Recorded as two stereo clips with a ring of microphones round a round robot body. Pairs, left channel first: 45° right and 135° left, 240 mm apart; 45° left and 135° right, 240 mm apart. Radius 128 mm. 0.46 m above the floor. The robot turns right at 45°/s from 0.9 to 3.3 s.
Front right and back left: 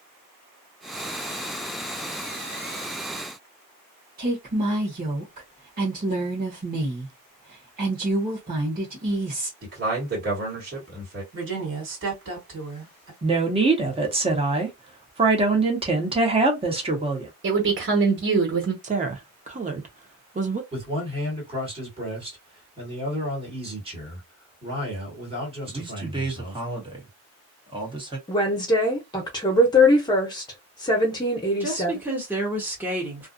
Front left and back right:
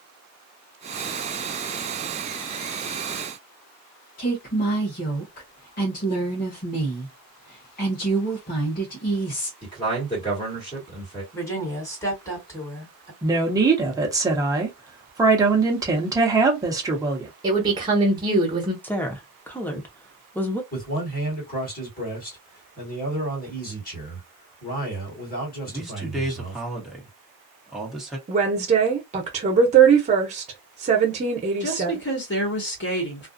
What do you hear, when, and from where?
4.2 s a woman speaking: 90° left, 1.1 m
9.6 s a man speaking: 110° left, 1.7 m
11.3 s a woman speaking: 120° left, 1.9 m
13.2 s a woman speaking: 165° left, 1.0 m
17.4 s a woman speaking: 155° left, 1.2 m
18.8 s a woman speaking: 120° left, 0.8 m
20.7 s a man speaking: 80° left, 1.9 m
25.7 s a man speaking: 140° left, 1.1 m
28.3 s a woman speaking: 105° right, 0.8 m
31.6 s a woman speaking: 55° left, 1.3 m